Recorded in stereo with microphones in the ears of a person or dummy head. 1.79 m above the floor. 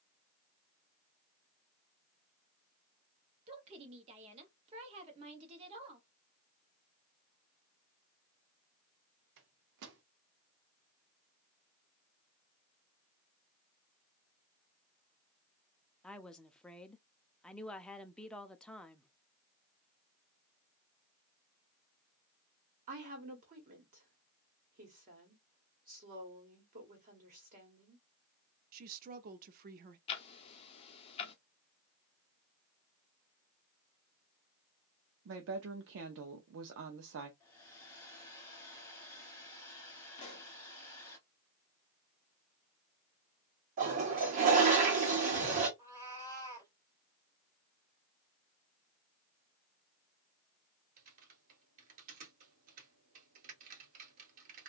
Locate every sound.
3.5 s a woman speaking: 30° right (ahead or behind), 1.0 m
9.4 s a microwave: 60° right (ahead or behind), 0.7 m
16.0 s a woman speaking: 10° left (ahead or behind), 0.5 m
22.9 s a woman speaking: 45° right (ahead or behind), 1.2 m
28.7 s a woman speaking: 50° right (ahead or behind), 0.7 m
30.1 s ticking: 35° left (ahead or behind), 0.7 m
35.2 s a woman speaking: 65° right (ahead or behind), 0.6 m
37.4 s a hair dryer: 15° left (ahead or behind), 2.5 m
40.2 s a pop: 35° left (ahead or behind), 1.1 m
43.8 s a toilet flushing: 50° right (ahead or behind), 1.0 m
45.8 s a cat meowing: 10° right (ahead or behind), 2 m
51.0 s typing on a keyboard: 45° right (ahead or behind), 1.2 m